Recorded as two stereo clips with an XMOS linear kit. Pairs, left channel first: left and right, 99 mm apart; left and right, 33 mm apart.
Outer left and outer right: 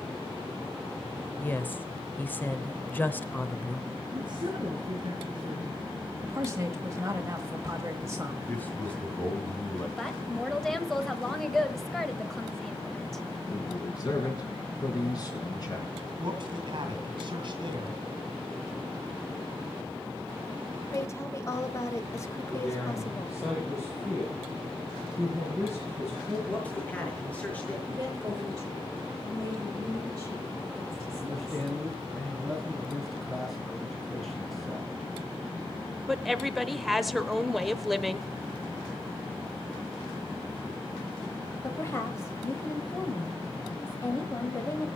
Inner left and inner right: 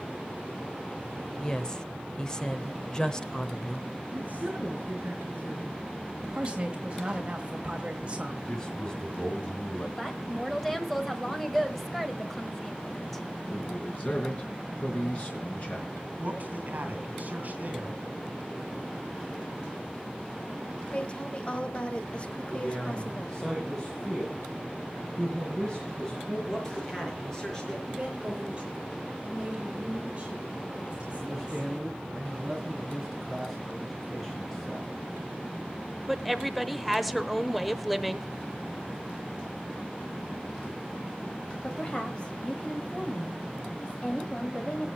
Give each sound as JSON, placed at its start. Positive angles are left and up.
{"t": 1.4, "sound": "a woman speaking", "side_deg": 20, "distance_m": 0.9}
{"t": 4.1, "sound": "a woman speaking", "side_deg": -45, "distance_m": 4.5}
{"t": 6.2, "sound": "a man speaking", "side_deg": -30, "distance_m": 1.2}
{"t": 8.5, "sound": "a man speaking", "side_deg": 20, "distance_m": 2.5}
{"t": 10.0, "sound": "a woman speaking", "side_deg": 5, "distance_m": 1.4}
{"t": 13.5, "sound": "a man speaking", "side_deg": 40, "distance_m": 4.5}
{"t": 16.2, "sound": "a man speaking", "side_deg": -50, "distance_m": 3.0}
{"t": 20.9, "sound": "a woman speaking", "side_deg": 30, "distance_m": 1.3}
{"t": 22.5, "sound": "a man speaking", "side_deg": -5, "distance_m": 7.5}
{"t": 26.5, "sound": "a man speaking", "side_deg": 15, "distance_m": 5.5}
{"t": 27.9, "sound": "a woman speaking", "side_deg": -30, "distance_m": 9.5}
{"t": 31.2, "sound": "a man speaking", "side_deg": 0, "distance_m": 5.0}
{"t": 36.1, "sound": "a woman speaking", "side_deg": 0, "distance_m": 0.9}
{"t": 41.6, "sound": "a woman speaking", "side_deg": 25, "distance_m": 1.2}